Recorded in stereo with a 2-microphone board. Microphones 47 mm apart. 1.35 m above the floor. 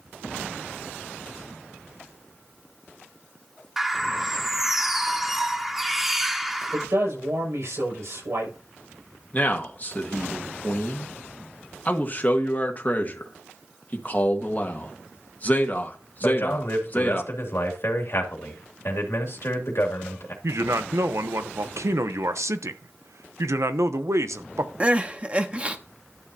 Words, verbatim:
It does warm me so to swipe. Now, said he to the queen, I will show you our treasure. He called aloud, Zadok, Zadok, so John lived the Zadok. rest of his life very happily, and administered the government. You do not know on what volcano you are sitting. You do not know the ways of...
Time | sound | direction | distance
3.8 | a bird | 10° right (ahead or behind) | 1.2 m
6.7 | a man speaking | 85° right | 6 m
9.3 | a man speaking | 35° left (ahead or behind) | 1.7 m
16.2 | a man speaking | 65° left (ahead or behind) | 2.5 m
20.4 | a man speaking | 80° right | 0.8 m
24.8 | crying | 25° right (ahead or behind) | 0.8 m